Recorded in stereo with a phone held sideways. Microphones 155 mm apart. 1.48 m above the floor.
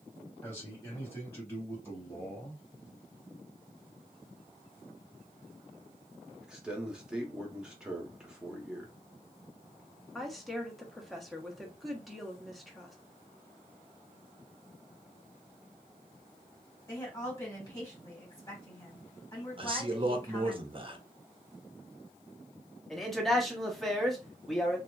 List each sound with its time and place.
0.4 s a man speaking: 15° left (ahead or behind), 1.7 m
6.4 s a man speaking: 5° right (ahead or behind), 0.9 m
10.2 s a woman speaking: centre (ahead or behind), 0.8 m
16.9 s a woman speaking: 25° left (ahead or behind), 1.8 m
19.6 s a man speaking: 35° right (ahead or behind), 0.6 m
22.9 s a man speaking: centre (ahead or behind), 0.9 m